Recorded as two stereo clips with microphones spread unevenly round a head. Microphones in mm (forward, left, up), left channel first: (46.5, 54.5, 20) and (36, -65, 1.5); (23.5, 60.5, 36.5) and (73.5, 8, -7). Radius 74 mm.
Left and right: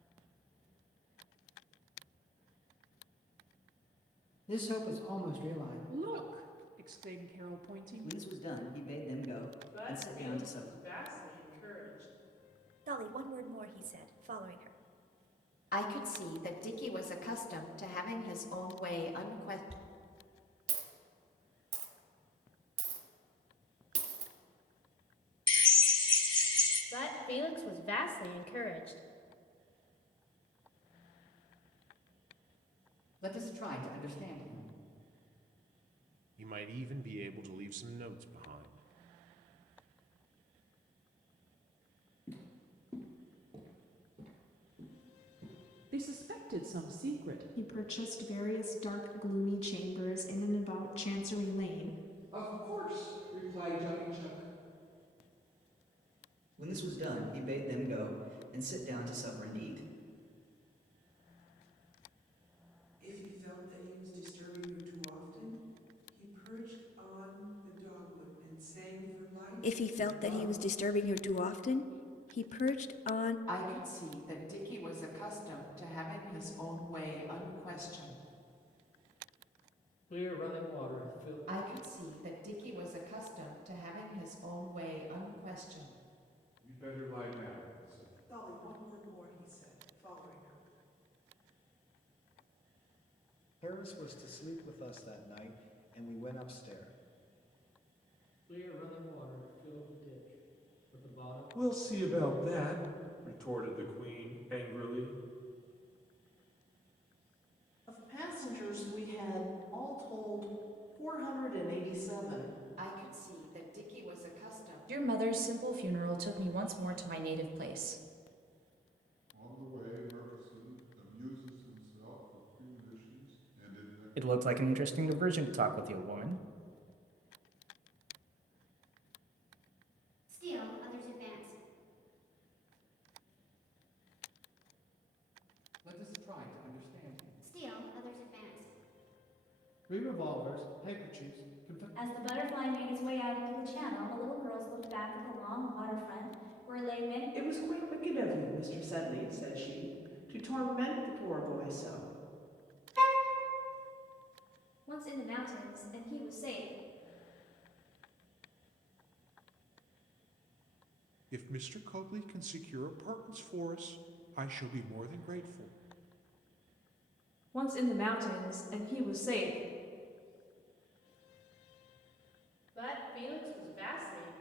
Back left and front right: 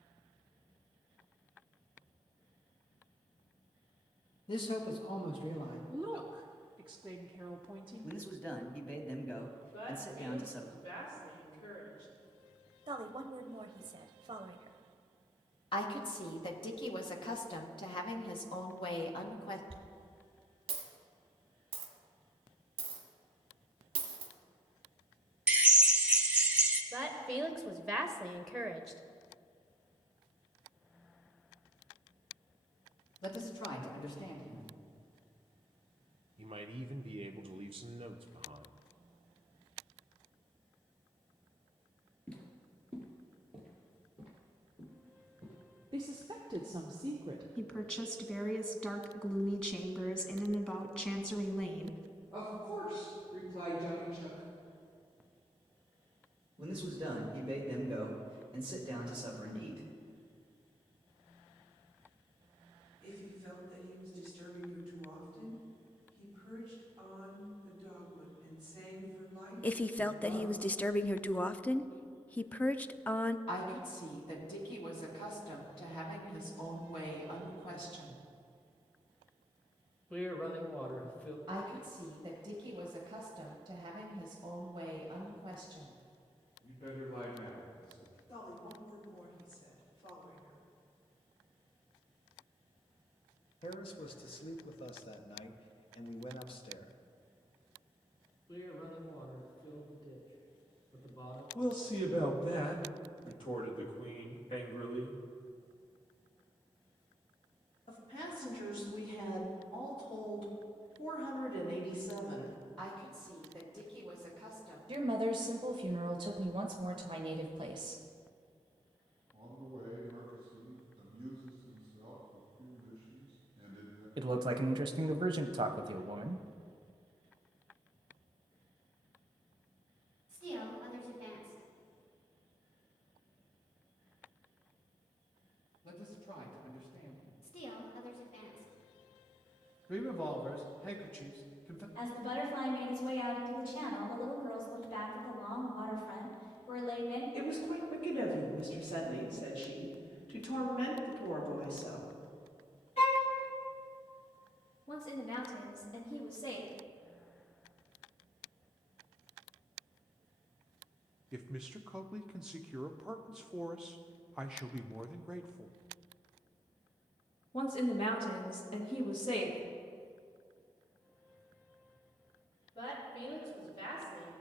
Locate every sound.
4.5 s a man speaking: 140° left, 1.3 m; by 5.8 s 170° right, 1.9 m
5.9 s a woman speaking: 135° right, 0.5 m
8.0 s a man speaking: 65° left, 2 m
9.7 s a woman speaking: 155° left, 4.5 m
12.9 s a woman speaking: 85° right, 0.7 m
15.7 s a woman speaking: 125° left, 1.3 m
19.7 s a dropped coin: 90° right, 1.2 m
25.5 s a drill: 35° left, 0.9 m
26.9 s a woman speaking: 50° left, 0.8 m
33.2 s a man speaking: 125° left, 2.5 m
36.4 s a man speaking: 115° right, 0.5 m
42.3 s footsteps: 140° left, 1.8 m; by 45.6 s 135° right, 4 m
45.9 s a woman speaking: 120° right, 0.6 m
47.6 s a woman speaking: 55° left, 1.9 m
52.3 s a woman speaking: 160° right, 3.5 m
56.6 s a man speaking: 125° right, 2.0 m
63.0 s a woman speaking: 125° right, 5 m
69.6 s a woman speaking: 80° left, 0.5 m
73.5 s a woman speaking: 155° left, 3 m
80.1 s a man speaking: 65° left, 1.5 m
81.5 s a woman speaking: 110° right, 1.3 m
86.6 s a man speaking: 165° left, 3 m
88.3 s a woman speaking: 150° left, 5 m
93.6 s a man speaking: 140° left, 1.0 m
98.5 s a man speaking: 110° left, 3.5 m
101.5 s a man speaking: 170° left, 1.8 m
107.9 s a woman speaking: 155° left, 3.5 m
112.8 s a woman speaking: 135° right, 2.5 m
114.9 s a woman speaking: 110° right, 1.0 m
119.3 s a man speaking: 115° right, 2 m
124.2 s a man speaking: 80° right, 0.7 m
130.3 s a woman speaking: 125° right, 4.5 m
135.8 s a man speaking: 170° right, 2.0 m
137.4 s a woman speaking: 170° left, 1.6 m
139.9 s a man speaking: 65° left, 2.0 m
141.9 s a woman speaking: 130° left, 4.5 m
147.3 s a woman speaking: 165° left, 3.5 m
153.0 s a violin: 175° left, 1.9 m
154.9 s a woman speaking: 125° left, 2.0 m
161.3 s a man speaking: 125° right, 0.6 m
167.5 s a woman speaking: 165° left, 1.6 m
172.8 s a woman speaking: 135° left, 4.5 m